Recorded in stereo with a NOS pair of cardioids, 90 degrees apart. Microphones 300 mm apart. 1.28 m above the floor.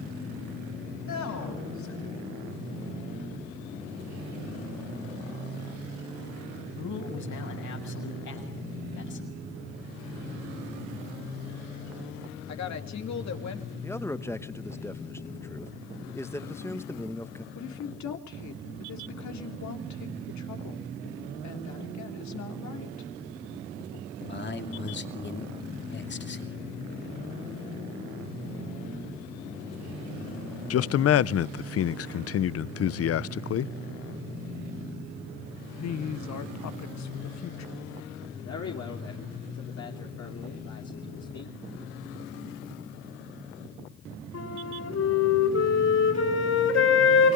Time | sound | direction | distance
1.0 | a man speaking | 70° left | 9.5 m
6.8 | a man speaking | 65° left | 7 m
12.5 | a woman speaking | 65° left | 3 m
13.8 | a man speaking | 10° left | 1.1 m
17.6 | a woman speaking | 65° left | 3 m
24.3 | a man speaking | 35° left | 2.5 m
30.7 | a man speaking | 55° left | 0.7 m
35.8 | a woman speaking | 70° left | 1.0 m
38.4 | a man speaking | 55° left | 3 m
44.3 | a flute | 55° left | 7 m